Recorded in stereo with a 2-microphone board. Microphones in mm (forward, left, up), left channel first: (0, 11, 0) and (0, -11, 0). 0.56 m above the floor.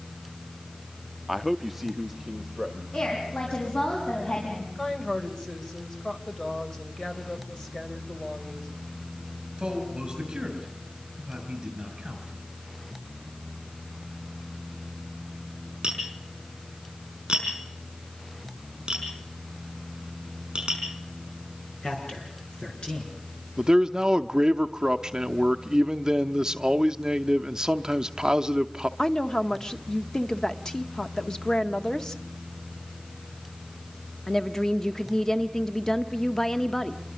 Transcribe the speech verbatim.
I hope you see whose king's threatened. Here, like to swallow the headman. Kind-hearted citizens caught the dogs and gathered up the scattered belongings. Toll was the curate, but he did not count. Chapter thirteen. But there is now a graver corruption at work, even than this always negative and sometimes positive. Po I know how much you think of that teapot that was grandmother's. I never dreamed you could need anything to be done for you by anybody.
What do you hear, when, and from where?
1.3 s a man speaking: 5° right (ahead or behind), 0.7 m; by 2.8 s centre (ahead or behind), 2 m
2.9 s a woman speaking: 70° left (ahead or behind), 5.5 m
4.8 s a woman speaking: 25° left (ahead or behind), 3 m
9.6 s a man speaking: 30° right (ahead or behind), 7 m
15.8 s tapping: 40° right (ahead or behind), 6 m
21.8 s a man speaking: 50° left (ahead or behind), 6.5 m
23.6 s a man speaking: 35° right (ahead or behind), 0.7 m
29.0 s a woman speaking: 30° left (ahead or behind), 0.9 m
34.3 s a woman speaking: 20° left (ahead or behind), 0.6 m